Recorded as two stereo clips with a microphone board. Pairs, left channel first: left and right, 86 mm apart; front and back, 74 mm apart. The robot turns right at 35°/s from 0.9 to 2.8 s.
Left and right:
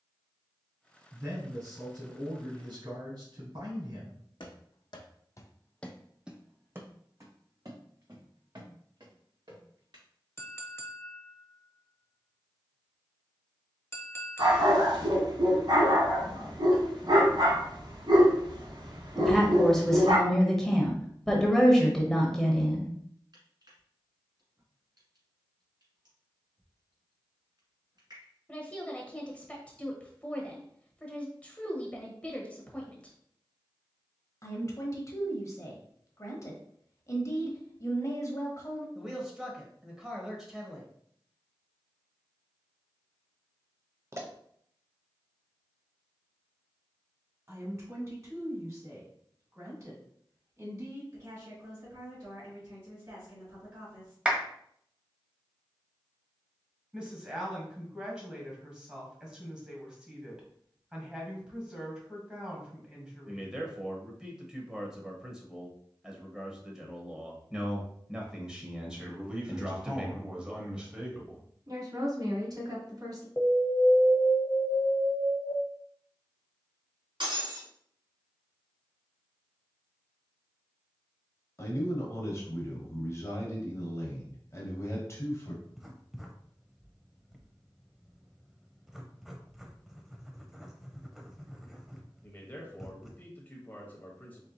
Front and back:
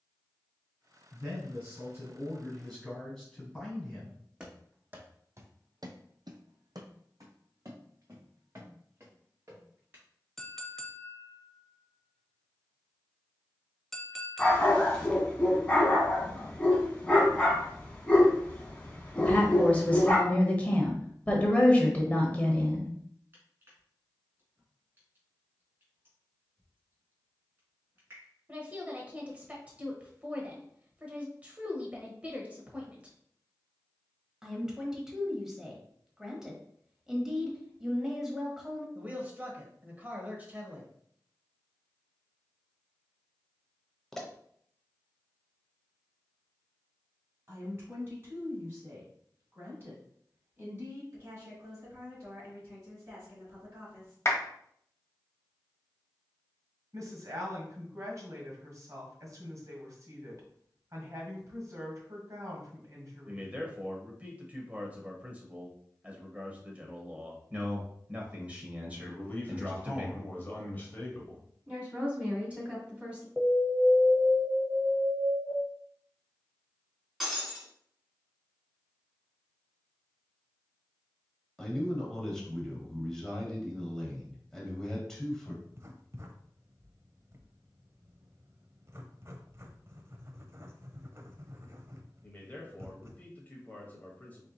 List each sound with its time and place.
1.1 s a man speaking: 145° right, 2.5 m; by 4.2 s 85° right, 2.5 m
4.4 s running footsteps: 105° left, 1.0 m; by 10.0 s 120° right, 2.5 m
10.4 s a clink: 80° left, 0.6 m
14.4 s a dog barking: 75° right, 1.1 m
19.2 s a woman speaking: 15° left, 1.0 m
23.3 s crushing: 120° right, 1.8 m
28.5 s a woman speaking: 140° left, 1.0 m
34.4 s a woman speaking: 100° left, 1.1 m
39.0 s a man speaking: 165° right, 1.1 m
44.1 s a pop: 80° right, 0.7 m
47.5 s a woman speaking: 130° right, 2 m
51.1 s a woman speaking: 125° right, 2.5 m
54.2 s a clap: 20° right, 1.1 m
56.9 s a woman speaking: 165° right, 1.8 m
63.3 s a man speaking: 160° right, 0.9 m
67.5 s a man speaking: 150° right, 1.1 m
69.1 s a man speaking: 25° right, 0.9 m
71.7 s a woman speaking: 110° right, 2 m
73.4 s an alarm: 105° left, 1.0 m
77.2 s breaking glass: 95° right, 1.9 m
81.6 s a man speaking: 75° left, 1.2 m
85.6 s writing: 175° right, 0.6 m
92.2 s a man speaking: 40° left, 1.0 m